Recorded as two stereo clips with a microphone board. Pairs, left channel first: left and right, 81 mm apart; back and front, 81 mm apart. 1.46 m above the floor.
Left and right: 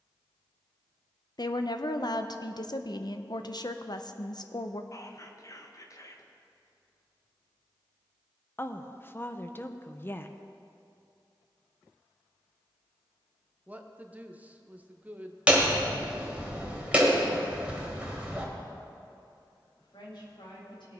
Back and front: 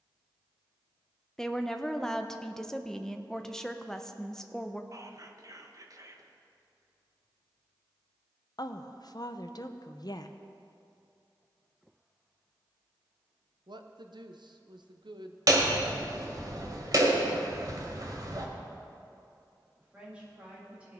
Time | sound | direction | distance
1.4 | a woman speaking | 100° left | 0.7 m
4.9 | whispering | 45° left | 1.1 m
8.6 | a woman speaking | 150° left | 0.7 m
13.7 | a woman speaking | 20° right | 0.8 m
15.5 | hammering | 20° right | 1.8 m
19.8 | a woman speaking | 75° left | 3 m